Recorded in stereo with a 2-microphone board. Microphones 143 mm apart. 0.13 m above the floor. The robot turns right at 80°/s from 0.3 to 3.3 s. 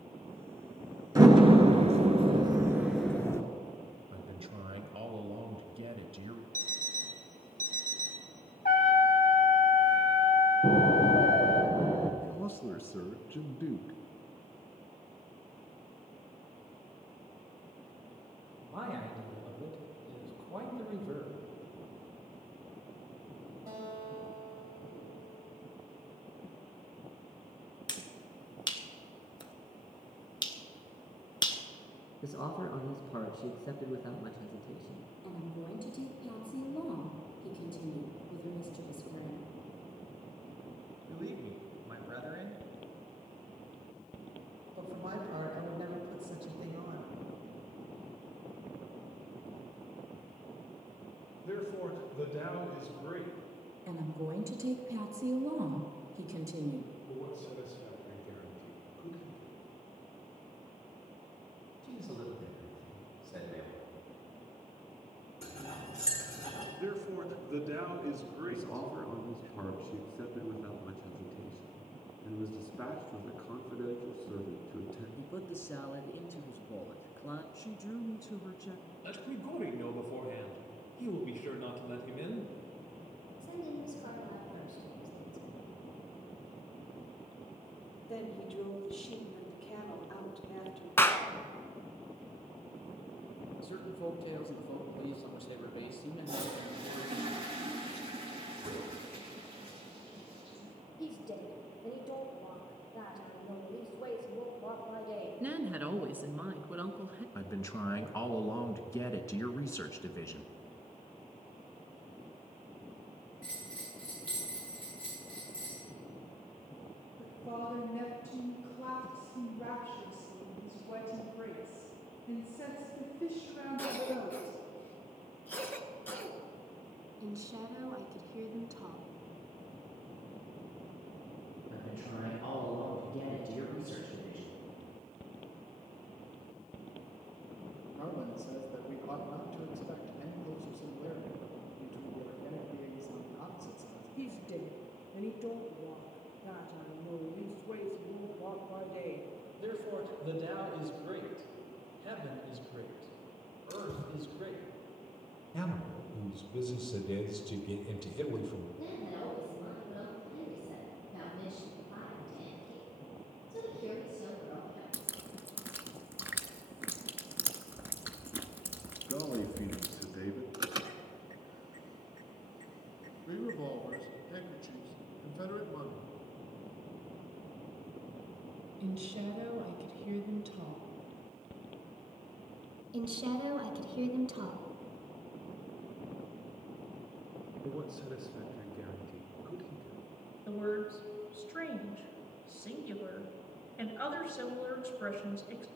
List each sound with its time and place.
1.1 s a door slam: 25° right (ahead or behind), 1.4 m; by 3.4 s 20° left (ahead or behind), 1.4 m
4.1 s a man speaking: 40° right (ahead or behind), 1.3 m
6.5 s an alarm clock: 65° right (ahead or behind), 2 m
8.7 s a trumpet: 75° left (ahead or behind), 2.0 m
10.6 s an explosion: 15° left (ahead or behind), 1.9 m
12.2 s a man speaking: 15° left (ahead or behind), 1.1 m
18.6 s a man speaking: centre (ahead or behind), 4.5 m
23.7 s a guitar: 25° right (ahead or behind), 4 m
27.9 s a finger snap: 30° left (ahead or behind), 1.3 m
32.2 s a man speaking: 30° left (ahead or behind), 1.2 m
35.2 s a woman speaking: 35° left (ahead or behind), 2 m
41.1 s a man speaking: 25° right (ahead or behind), 1.7 m
44.8 s a woman speaking: 40° right (ahead or behind), 5 m
51.4 s a man speaking: 45° left (ahead or behind), 5 m
53.9 s a woman speaking: 20° right (ahead or behind), 2.5 m
57.1 s a man speaking: 55° left (ahead or behind), 6 m
61.8 s a man speaking: 5° left (ahead or behind), 5.5 m
65.4 s cutlery clinking: 50° left (ahead or behind), 4.5 m
66.8 s a man speaking: 25° right (ahead or behind), 1.8 m
68.5 s a man speaking: 10° left (ahead or behind), 1.6 m
75.2 s a man speaking: 15° left (ahead or behind), 1.2 m
77.5 s a woman speaking: 25° left (ahead or behind), 1.1 m
79.0 s a man speaking: 60° left (ahead or behind), 3 m
83.4 s a woman speaking: 65° left (ahead or behind), 5 m
88.1 s a woman speaking: 50° left (ahead or behind), 4 m
91.0 s a clap: 15° left (ahead or behind), 0.9 m
93.6 s a man speaking: 40° left (ahead or behind), 2.5 m
96.3 s a toilet flushing: 45° right (ahead or behind), 5.5 m
101.0 s a woman speaking: 30° left (ahead or behind), 4 m
105.4 s a woman speaking: 10° right (ahead or behind), 1.2 m
107.3 s a man speaking: 20° left (ahead or behind), 1.1 m
113.4 s a bell: 65° left (ahead or behind), 6.5 m
117.2 s a woman speaking: 15° left (ahead or behind), 3 m
123.8 s a cough: 15° left (ahead or behind), 1.9 m
127.2 s a woman speaking: 25° right (ahead or behind), 1.2 m
131.7 s a man speaking: 70° left (ahead or behind), 4 m
138.0 s a man speaking: 55° left (ahead or behind), 2.5 m
144.2 s a woman speaking: 50° left (ahead or behind), 2.5 m
149.6 s a man speaking: 40° right (ahead or behind), 4.5 m
153.7 s a splash: 50° left (ahead or behind), 4 m
155.5 s a man speaking: 30° left (ahead or behind), 2.5 m
158.8 s a woman speaking: 70° left (ahead or behind), 5.5 m
164.9 s dripping: 15° right (ahead or behind), 0.7 m
169.1 s a man speaking: 20° left (ahead or behind), 1.4 m
170.5 s an alarm: 30° right (ahead or behind), 0.9 m
173.3 s a man speaking: 30° left (ahead or behind), 1.7 m
178.8 s a woman speaking: 40° right (ahead or behind), 1.9 m
182.9 s a woman speaking: 35° right (ahead or behind), 1.5 m
187.6 s a man speaking: 5° right (ahead or behind), 1.3 m
190.5 s a woman speaking: 15° left (ahead or behind), 2 m